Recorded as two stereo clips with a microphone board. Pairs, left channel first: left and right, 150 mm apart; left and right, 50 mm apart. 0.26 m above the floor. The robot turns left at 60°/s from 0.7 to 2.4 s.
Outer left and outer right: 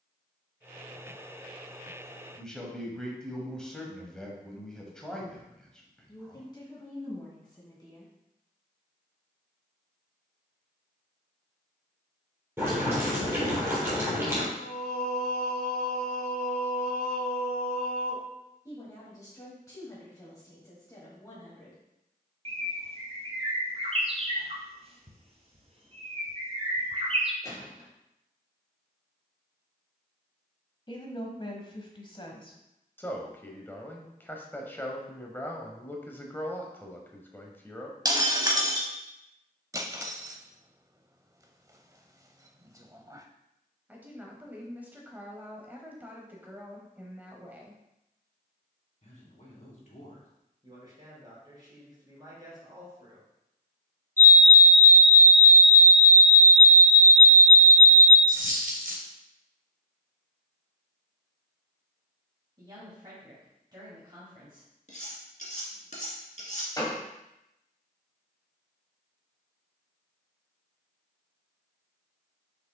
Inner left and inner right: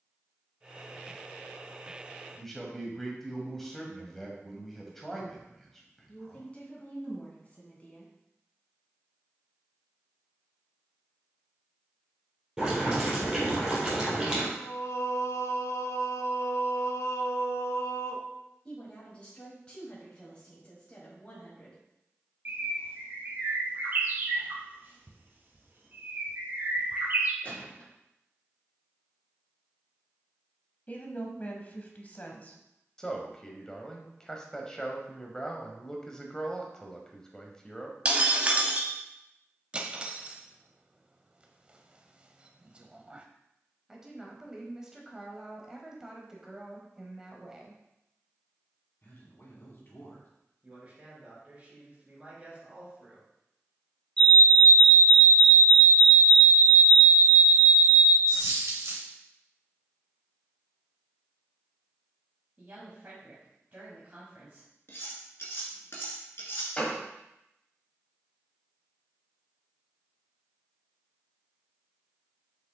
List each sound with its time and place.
2.4 s a man speaking: 5° left (ahead or behind), 1.6 m
6.1 s a woman speaking: 30° left (ahead or behind), 3 m
12.6 s boiling: 15° right (ahead or behind), 3.5 m
14.6 s singing: 75° left (ahead or behind), 0.7 m
18.6 s a woman speaking: 25° left (ahead or behind), 1.7 m
22.4 s a bird: 40° right (ahead or behind), 1.4 m
27.4 s a gunshot: 25° left (ahead or behind), 3.5 m
30.9 s a woman speaking: 35° left (ahead or behind), 1.1 m
33.0 s a man speaking: 15° left (ahead or behind), 1.0 m
38.0 s breaking glass: 25° right (ahead or behind), 0.9 m
39.7 s cutlery clinking: 20° right (ahead or behind), 0.6 m
43.9 s a woman speaking: 10° right (ahead or behind), 1.2 m
49.0 s a man speaking: 50° left (ahead or behind), 2.5 m
50.6 s a man speaking: 25° right (ahead or behind), 3.5 m
54.2 s a fire alarm: 15° left (ahead or behind), 3 m
58.3 s a dropped coin: 60° right (ahead or behind), 2.5 m
62.6 s a woman speaking: 30° right (ahead or behind), 1.8 m
64.9 s cutlery clinking: 50° left (ahead or behind), 2 m
66.8 s a gunshot: 25° left (ahead or behind), 1.4 m